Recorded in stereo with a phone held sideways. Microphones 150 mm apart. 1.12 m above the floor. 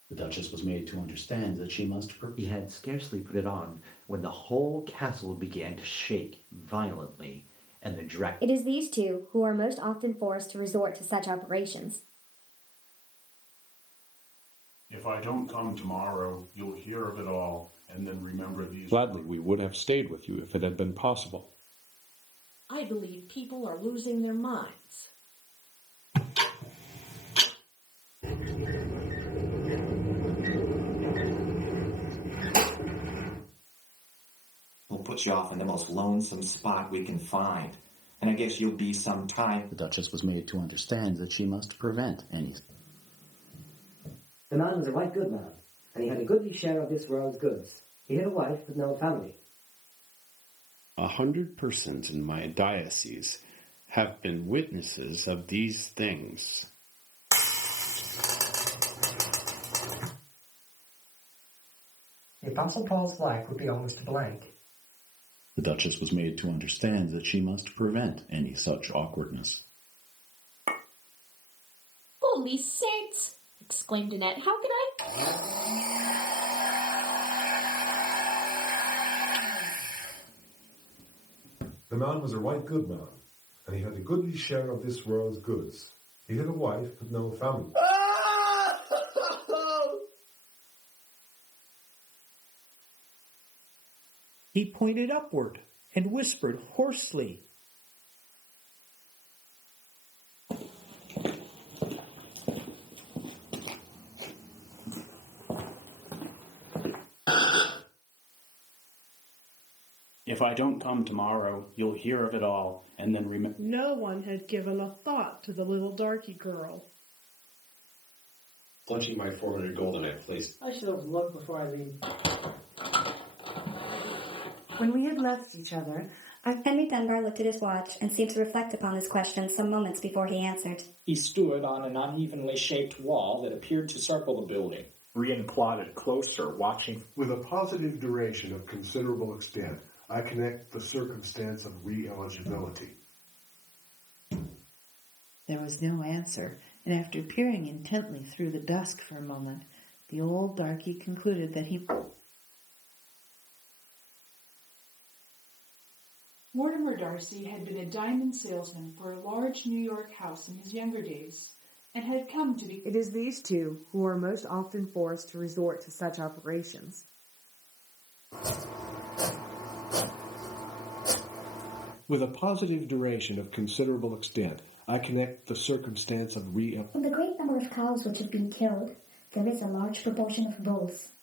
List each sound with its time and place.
0.1 s a man speaking: 70° left (ahead or behind), 3 m
2.4 s a man speaking: 10° right (ahead or behind), 1.2 m
8.4 s a woman speaking: 35° right (ahead or behind), 1.0 m
14.9 s a man speaking: 45° left (ahead or behind), 4.5 m
18.9 s a man speaking: 45° right (ahead or behind), 0.7 m
22.7 s a woman speaking: 35° left (ahead or behind), 1.7 m
26.1 s ticking: 45° left (ahead or behind), 4.5 m
28.2 s a sliding door: 65° left (ahead or behind), 4.5 m
32.5 s dishes clattering: 70° right (ahead or behind), 0.9 m
34.9 s a man speaking: 55° left (ahead or behind), 2 m
39.7 s a man speaking: 30° right (ahead or behind), 0.6 m
42.7 s tapping: 70° left (ahead or behind), 4 m
44.5 s a man speaking: 15° left (ahead or behind), 3 m
51.0 s a man speaking: 65° right (ahead or behind), 0.6 m
57.3 s frying: 20° right (ahead or behind), 1.6 m
62.4 s a man speaking: 20° left (ahead or behind), 5 m
65.6 s a man speaking: 65° right (ahead or behind), 0.8 m
70.7 s a clink: 65° right (ahead or behind), 0.9 m
72.2 s a woman speaking: 35° right (ahead or behind), 1.0 m
75.0 s a blender: 90° left, 1.5 m
81.9 s a man speaking: 5° left (ahead or behind), 4 m
87.8 s crying: 30° right (ahead or behind), 2 m
94.5 s a man speaking: 65° right (ahead or behind), 0.6 m
100.5 s footsteps: 40° right (ahead or behind), 1.8 m; by 107.0 s 10° right (ahead or behind), 2.5 m
107.3 s a gasp: 30° left (ahead or behind), 0.6 m
110.3 s a man speaking: 55° left (ahead or behind), 0.8 m
113.6 s a woman speaking: 80° right, 0.8 m
118.9 s a man speaking: 70° left (ahead or behind), 3.5 m
120.6 s a man speaking: 40° left (ahead or behind), 3.5 m
122.0 s a sliding door: 40° left (ahead or behind), 0.8 m
124.8 s a woman speaking: 20° left (ahead or behind), 2 m
126.7 s a woman speaking: 65° right (ahead or behind), 1.3 m
131.1 s a man speaking: 55° right (ahead or behind), 1.7 m
135.2 s a man speaking: 15° left (ahead or behind), 1.8 m
137.2 s a man speaking: 25° left (ahead or behind), 3.5 m
142.4 s a thud: 45° left (ahead or behind), 4 m
145.5 s a woman speaking: 60° left (ahead or behind), 1.1 m
151.9 s knocking: 30° left (ahead or behind), 5 m
156.5 s a woman speaking: 40° right (ahead or behind), 2 m
162.8 s a woman speaking: 20° right (ahead or behind), 0.7 m
168.3 s chopping: 30° left (ahead or behind), 3.5 m
172.1 s a man speaking: 50° left (ahead or behind), 0.9 m
176.9 s a woman speaking: 70° left (ahead or behind), 1.5 m